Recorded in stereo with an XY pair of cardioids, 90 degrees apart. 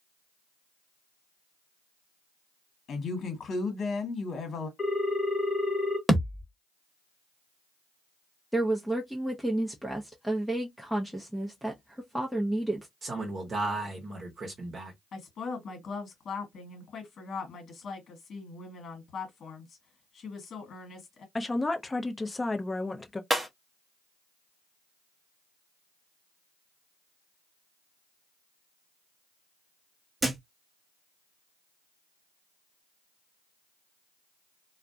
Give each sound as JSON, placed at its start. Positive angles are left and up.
{"t": 2.9, "sound": "a woman speaking", "azimuth_deg": 60, "distance_m": 1.5}
{"t": 4.8, "sound": "a ringtone", "azimuth_deg": 60, "distance_m": 1.4}
{"t": 6.1, "sound": "a thud", "azimuth_deg": 0, "distance_m": 1.1}
{"t": 8.5, "sound": "a woman speaking", "azimuth_deg": 0, "distance_m": 0.6}
{"t": 13.0, "sound": "a man speaking", "azimuth_deg": -50, "distance_m": 0.9}
{"t": 15.1, "sound": "a woman speaking", "azimuth_deg": 60, "distance_m": 1.5}
{"t": 21.4, "sound": "a woman speaking", "azimuth_deg": 20, "distance_m": 0.6}
{"t": 23.3, "sound": "breaking glass", "azimuth_deg": -25, "distance_m": 0.7}
{"t": 30.2, "sound": "a thud", "azimuth_deg": -25, "distance_m": 0.8}